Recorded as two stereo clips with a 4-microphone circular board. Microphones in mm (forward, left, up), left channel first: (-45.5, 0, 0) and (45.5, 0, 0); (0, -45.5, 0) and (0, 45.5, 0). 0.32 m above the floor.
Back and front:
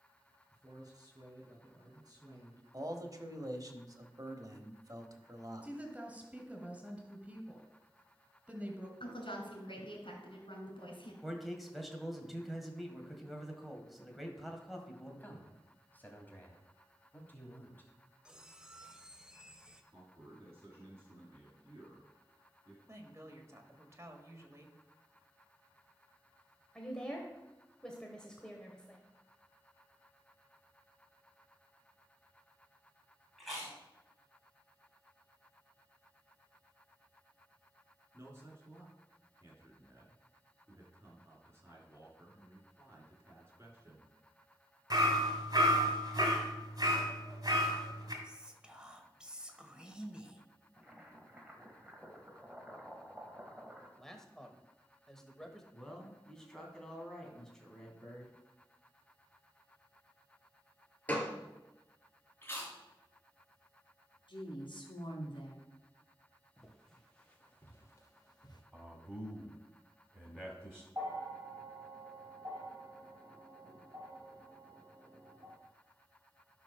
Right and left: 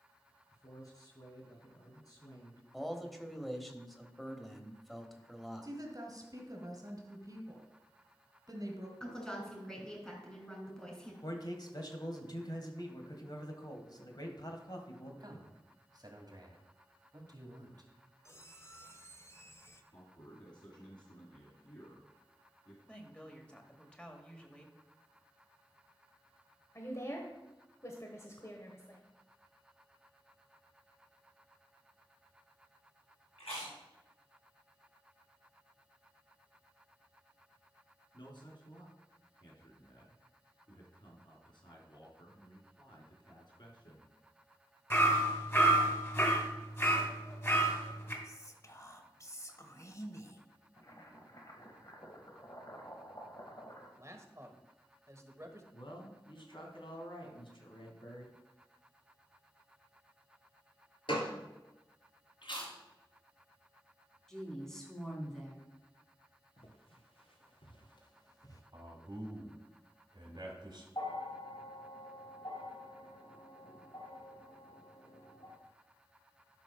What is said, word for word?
Forest swayed like a velvet swing. All the tribulations of birdland fell to her lot. See that thou speak of us unto the people. Then they broke. Uncle John seemed greatly affected and wrung the boy's hand. Corn cakes, vegetables, and two kinds of meat were cooking over the coals, and a great pot of coffee boiled up, said Andrea. What do you want? Awkward as such an instrument may appear. If playing billiards at the hotel, usually. Are you there? Whispered Missus Clear nervously. No such luck, answered Ned, who had come up beside Walter and replied to Tad's question. Stop screaming. Last autumn, as the representative... Well, you struck it all right, Mister Redbird. Genius swarmed there. Ah, boo. And that this...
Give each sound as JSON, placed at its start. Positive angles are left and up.
{"t": 0.5, "sound": "a man speaking", "azimuth_deg": -45, "distance_m": 4.0}
{"t": 2.7, "sound": "a man speaking", "azimuth_deg": 0, "distance_m": 1.3}
{"t": 5.6, "sound": "a woman speaking", "azimuth_deg": 70, "distance_m": 2.0}
{"t": 9.0, "sound": "a woman speaking", "azimuth_deg": -175, "distance_m": 3.5}
{"t": 11.2, "sound": "a man speaking", "azimuth_deg": -90, "distance_m": 1.9}
{"t": 15.2, "sound": "a man speaking", "azimuth_deg": 115, "distance_m": 2.5}
{"t": 18.2, "sound": "a squeak", "azimuth_deg": -75, "distance_m": 0.9}
{"t": 19.9, "sound": "a man speaking", "azimuth_deg": -60, "distance_m": 2.5}
{"t": 22.9, "sound": "a woman speaking", "azimuth_deg": -20, "distance_m": 1.4}
{"t": 26.8, "sound": "a woman speaking", "azimuth_deg": -105, "distance_m": 1.3}
{"t": 33.4, "sound": "chewing", "azimuth_deg": -85, "distance_m": 6.5}
{"t": 38.1, "sound": "a man speaking", "azimuth_deg": -60, "distance_m": 3.0}
{"t": 44.9, "sound": "hammering", "azimuth_deg": -35, "distance_m": 2.0}
{"t": 48.2, "sound": "whispering", "azimuth_deg": -75, "distance_m": 1.3}
{"t": 50.8, "sound": "boiling", "azimuth_deg": -70, "distance_m": 1.8}
{"t": 54.0, "sound": "a man speaking", "azimuth_deg": 100, "distance_m": 1.3}
{"t": 55.7, "sound": "a man speaking", "azimuth_deg": -95, "distance_m": 2.5}
{"t": 61.1, "sound": "a gunshot", "azimuth_deg": -110, "distance_m": 2.0}
{"t": 62.4, "sound": "chewing", "azimuth_deg": -115, "distance_m": 3.0}
{"t": 64.3, "sound": "a woman speaking", "azimuth_deg": -175, "distance_m": 3.0}
{"t": 66.6, "sound": "footsteps", "azimuth_deg": -90, "distance_m": 3.5}
{"t": 68.7, "sound": "a man speaking", "azimuth_deg": 95, "distance_m": 2.0}
{"t": 71.0, "sound": "a bell", "azimuth_deg": -55, "distance_m": 5.0}